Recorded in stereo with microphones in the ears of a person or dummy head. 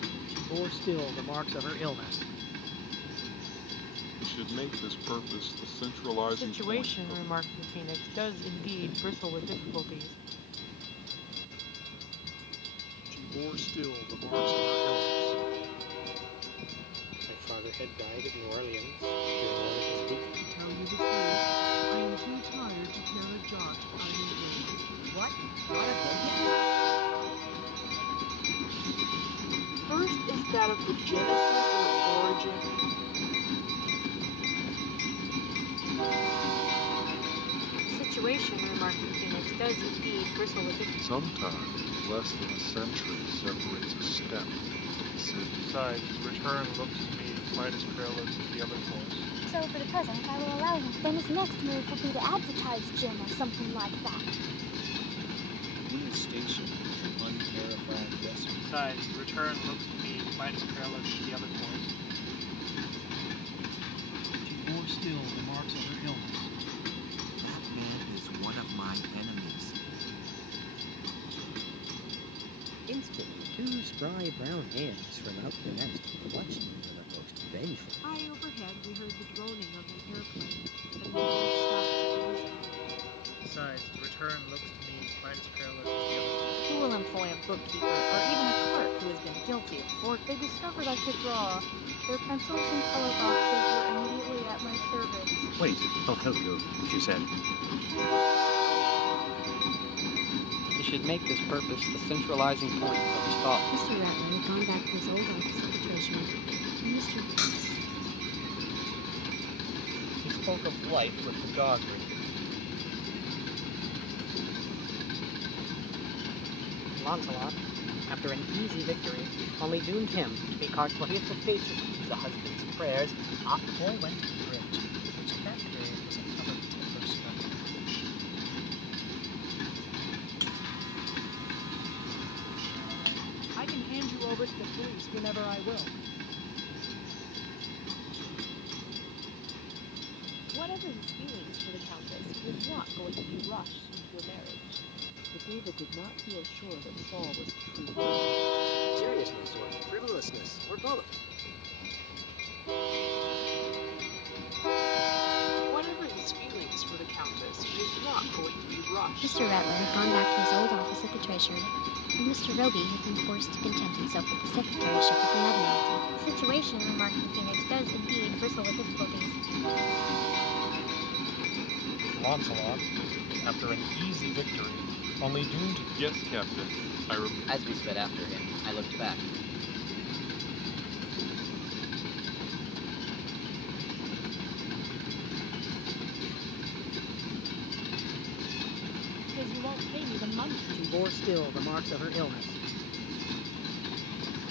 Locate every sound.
0.3 s a man speaking: 40° left (ahead or behind); by 2.3 s 15° right (ahead or behind)
4.2 s a man speaking: 30° left (ahead or behind)
6.3 s a woman speaking: 40° left (ahead or behind)
13.1 s a man speaking: 75° left (ahead or behind)
17.3 s a man speaking: 45° right (ahead or behind)
20.4 s a woman speaking: 75° right (ahead or behind)
25.1 s a man speaking: 55° right (ahead or behind)
29.9 s a woman speaking: 35° left (ahead or behind)
37.9 s a woman speaking: 55° left (ahead or behind)
41.0 s a man speaking: 5° right (ahead or behind)
45.6 s a man speaking: 5° right (ahead or behind)
49.5 s a woman speaking: 20° left (ahead or behind)
51.0 s a woman speaking: 20° right (ahead or behind)
55.9 s a man speaking: 35° right (ahead or behind)
58.6 s a man speaking: 5° left (ahead or behind)
64.5 s a man speaking: 60° left (ahead or behind)
67.4 s a man speaking: 80° right
72.9 s a man speaking: 45° right (ahead or behind)
78.0 s a woman speaking: 40° left (ahead or behind)
83.4 s a man speaking: 75° left (ahead or behind)
86.7 s a woman speaking: 45° left (ahead or behind)
90.3 s a woman speaking: 15° right (ahead or behind)
95.6 s a man speaking: 85° left
100.8 s a man speaking: 5° left (ahead or behind)
103.7 s a woman speaking: 65° right (ahead or behind)
107.4 s breaking glass: 75° left (ahead or behind)
110.2 s a man speaking: 35° right (ahead or behind)
117.0 s a man speaking: 10° right (ahead or behind)
121.0 s a man speaking: 15° right (ahead or behind)
123.7 s a man speaking: 55° left (ahead or behind)
130.4 s a buzzer: 15° right (ahead or behind)
133.6 s a woman speaking: 70° left (ahead or behind)
140.5 s a woman speaking: 40° left (ahead or behind)
145.3 s a woman speaking: 35° left (ahead or behind)
149.0 s a man speaking: 75° left (ahead or behind)
155.7 s a woman speaking: 70° left (ahead or behind)
159.2 s a woman speaking: 65° left (ahead or behind)
166.2 s a woman speaking: 65° left (ahead or behind)
172.2 s a man speaking: 40° left (ahead or behind)
175.9 s a man speaking: centre (ahead or behind)
177.5 s a man speaking: centre (ahead or behind)
189.3 s a woman speaking: 30° right (ahead or behind)
190.7 s a man speaking: 80° left